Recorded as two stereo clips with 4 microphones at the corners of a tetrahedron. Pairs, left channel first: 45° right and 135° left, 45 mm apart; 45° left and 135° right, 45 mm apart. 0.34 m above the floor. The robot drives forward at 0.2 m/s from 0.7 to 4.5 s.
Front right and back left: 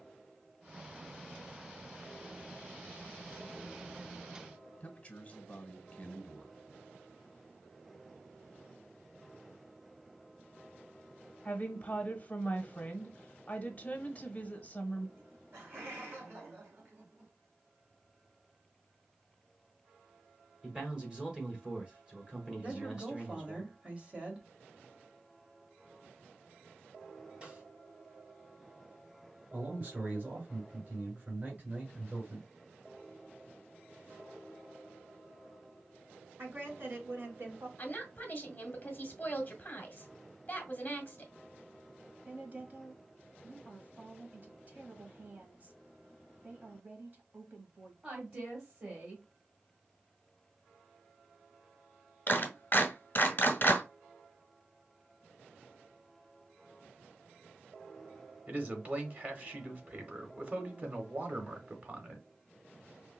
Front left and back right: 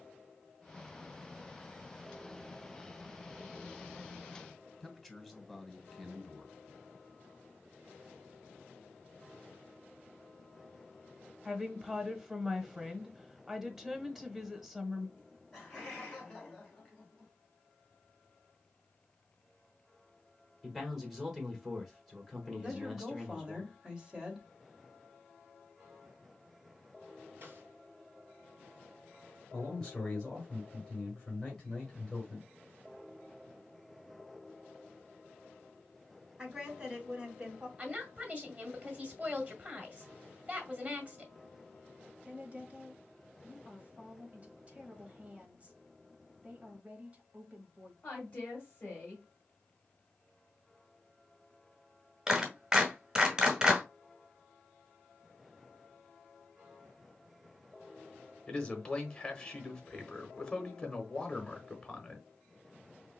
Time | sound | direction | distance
4.8 | a man speaking | 50° right | 1.1 m
11.4 | a woman speaking | 65° right | 1.0 m
15.2 | laughter | 115° left | 3 m
20.6 | a man speaking | 150° left | 1.5 m
22.6 | a woman speaking | 170° left | 1.6 m
27.4 | a snare drum | 160° right | 2 m
29.5 | a man speaking | 110° left | 1.6 m
36.4 | a woman speaking | 155° left | 2 m
37.8 | a woman speaking | 90° right | 1.6 m
42.2 | a woman speaking | 175° left | 1.5 m
48.0 | a woman speaking | 100° left | 2 m
52.3 | a clap | 70° right | 1.8 m
58.5 | a man speaking | 110° left | 1.2 m